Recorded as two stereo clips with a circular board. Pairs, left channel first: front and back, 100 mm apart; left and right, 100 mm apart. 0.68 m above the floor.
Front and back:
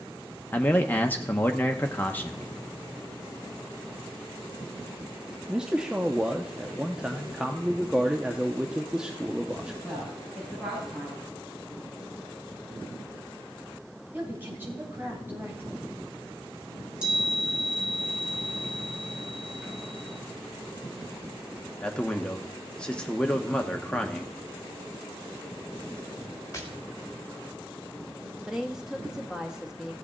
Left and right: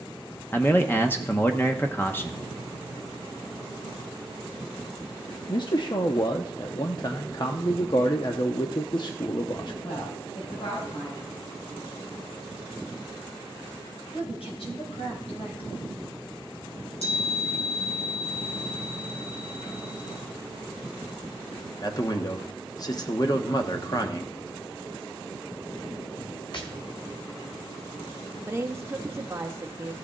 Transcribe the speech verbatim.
I merely ask from ordinary precaution." Mister Shaw was, at one time, commonly regarded as a wit of the school of Oxford. It's about time. He'll be catching the crab directly. At the window sits the widowed mother crying. Brains took his advice with me.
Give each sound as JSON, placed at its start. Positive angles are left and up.
{"t": 0.5, "sound": "a man speaking", "azimuth_deg": 50, "distance_m": 0.7}
{"t": 5.5, "sound": "a man speaking", "azimuth_deg": 100, "distance_m": 0.8}
{"t": 9.8, "sound": "a woman speaking", "azimuth_deg": 105, "distance_m": 5.5}
{"t": 14.1, "sound": "a woman speaking", "azimuth_deg": 110, "distance_m": 4.0}
{"t": 16.7, "sound": "a chime", "azimuth_deg": 100, "distance_m": 5.5}
{"t": 21.8, "sound": "a man speaking", "azimuth_deg": 75, "distance_m": 0.9}
{"t": 26.5, "sound": "tapping", "azimuth_deg": 55, "distance_m": 2.0}
{"t": 28.5, "sound": "a woman speaking", "azimuth_deg": -105, "distance_m": 1.2}